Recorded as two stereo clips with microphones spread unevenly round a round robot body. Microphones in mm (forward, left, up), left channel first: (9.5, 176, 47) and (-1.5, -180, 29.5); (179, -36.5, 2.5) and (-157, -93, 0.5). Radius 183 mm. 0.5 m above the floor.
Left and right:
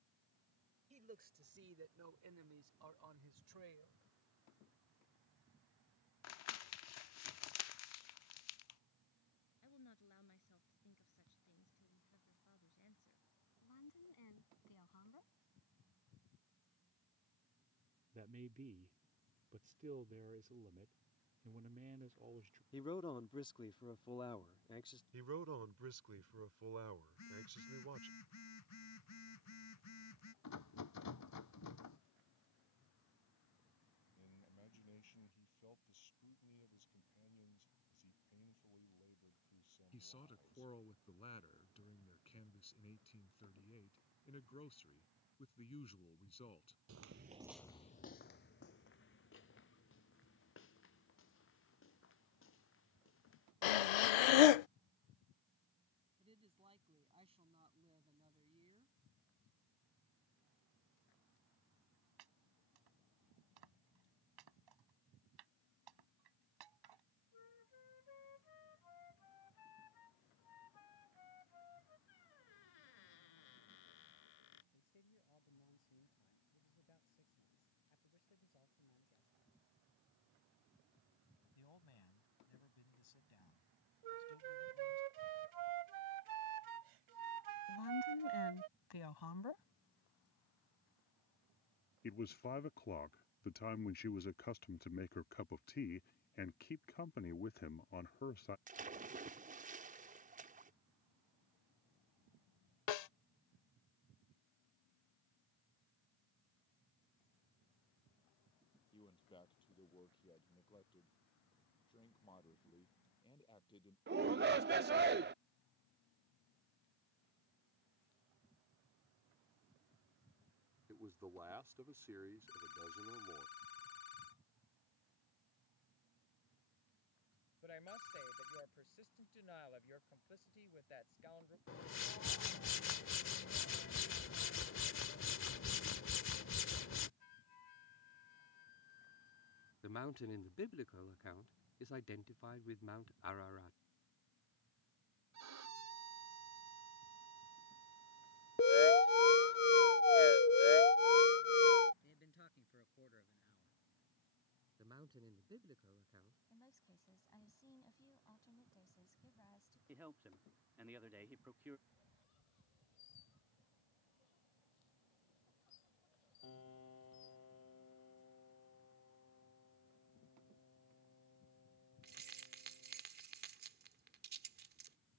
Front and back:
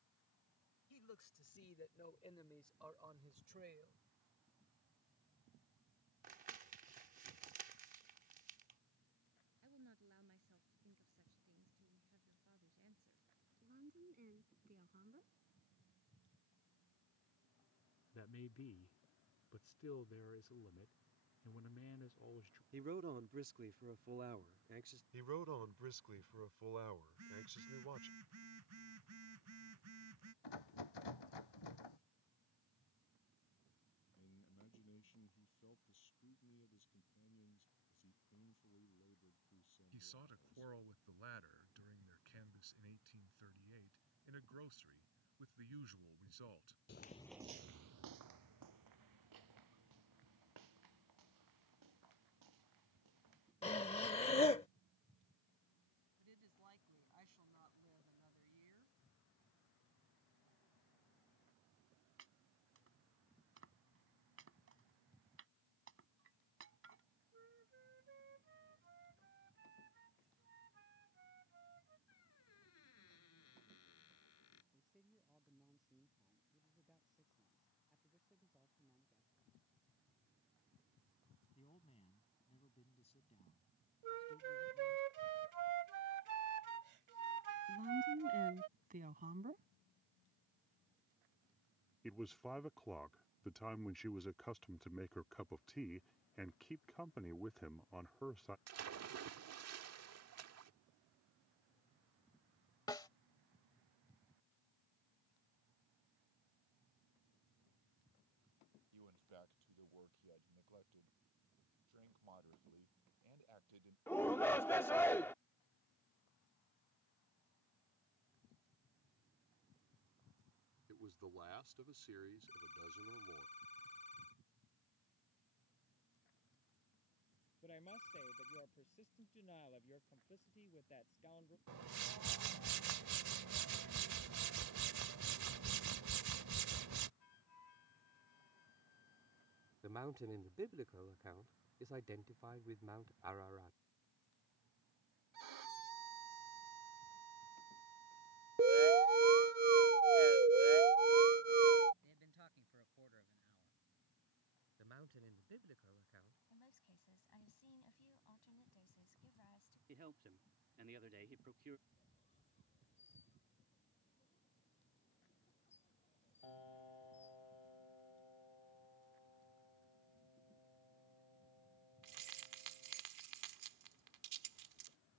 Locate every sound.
0.9 s a man speaking: 20° right; by 4.0 s 115° right
6.2 s crumpling: 125° left
9.6 s a woman speaking: 130° left
13.6 s a woman speaking: 120° left
18.1 s a man speaking: 30° right
22.7 s a man speaking: 160° left
25.1 s a man speaking: 140° right
27.1 s a phone buzzing: 135° left
30.4 s a rattle: 40° left
34.2 s a man speaking: 70° left
39.9 s a man speaking: 165° left
46.9 s footsteps: 40° right; by 53.5 s 145° left
53.6 s breathing: 85° left
56.2 s a woman speaking: 165° right
62.2 s chopping: 115° right
67.3 s a flute: 125° left
72.1 s a squeak: 65° left
74.7 s a man speaking: 100° left
81.5 s a man speaking: 85° left
84.0 s a flute: 130° right
87.7 s a woman speaking: 120° left
92.0 s a man speaking: 100° left
98.7 s a splash: 150° right
102.9 s a snare drum: 90° left
108.9 s a man speaking: 165° left
114.1 s a shout: 70° right
120.9 s a man speaking: 170° right
122.5 s a phone ringing: 80° left
127.6 s a woman speaking: 85° left
131.7 s a whoosh: 145° left
137.2 s a flute: 60° left
139.8 s a man speaking: 115° left
145.3 s a violin: 140° right
148.6 s an alarm: 140° left
152.0 s a man speaking: 155° left
154.8 s a man speaking: 170° right
156.5 s a woman speaking: 5° left
159.9 s a man speaking: 165° right
161.9 s a squeak: 85° left
166.4 s a piano: 35° left
172.0 s keys jangling: 150° right